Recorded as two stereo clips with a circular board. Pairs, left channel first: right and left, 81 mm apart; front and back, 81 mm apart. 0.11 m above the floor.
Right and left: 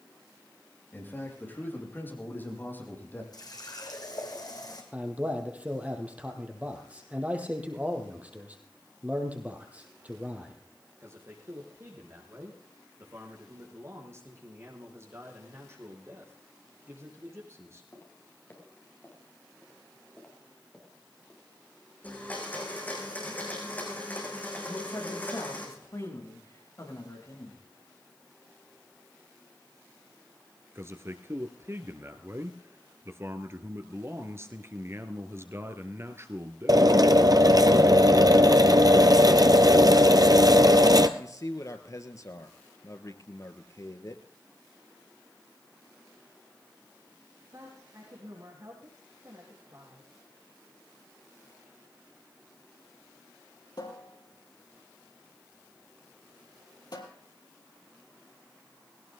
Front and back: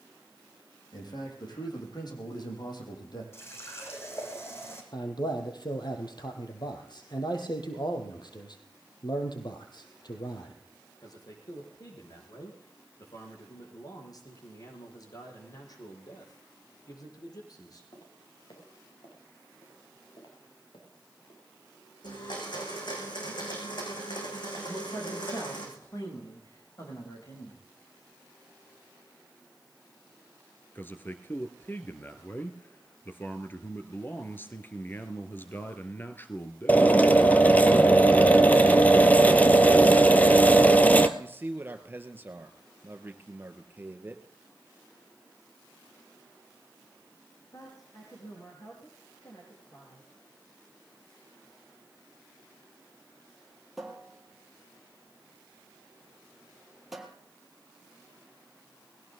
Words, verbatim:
In fact, the truth of the principle is impossible to doubt. I'm glad that Phil Adams taught me to box, and I say to all youngsters, learn to box, to rhyme. Because if they kill a pig in that way, the farmer to whom it belongs, thinking the animal has died a natural death, gives it to the gypsies. Mozart himself is plainly of another opinion. Because if they kill a pig in that way, the farmer to whom it belongs, thinking the animal has died a natural death. You see what our peasants are. Mavriki Mardukevit. But I could no more help it than I could try.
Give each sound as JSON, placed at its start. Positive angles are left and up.
{"t": 0.9, "sound": "a man speaking", "azimuth_deg": -25, "distance_m": 5.5}
{"t": 3.3, "sound": "a running tap", "azimuth_deg": -55, "distance_m": 3.5}
{"t": 4.9, "sound": "a man speaking", "azimuth_deg": 20, "distance_m": 2.5}
{"t": 11.0, "sound": "a man speaking", "azimuth_deg": 35, "distance_m": 5.0}
{"t": 17.9, "sound": "footsteps", "azimuth_deg": -30, "distance_m": 5.0}
{"t": 22.0, "sound": "a blender", "azimuth_deg": -20, "distance_m": 6.0}
{"t": 24.7, "sound": "a man speaking", "azimuth_deg": -45, "distance_m": 7.5}
{"t": 30.8, "sound": "a man speaking", "azimuth_deg": 55, "distance_m": 1.4}
{"t": 36.7, "sound": "a drill", "azimuth_deg": 70, "distance_m": 1.0}
{"t": 41.2, "sound": "a man speaking", "azimuth_deg": -120, "distance_m": 1.8}
{"t": 47.5, "sound": "a woman speaking", "azimuth_deg": 45, "distance_m": 5.5}
{"t": 53.8, "sound": "a cupboard door", "azimuth_deg": -95, "distance_m": 3.0}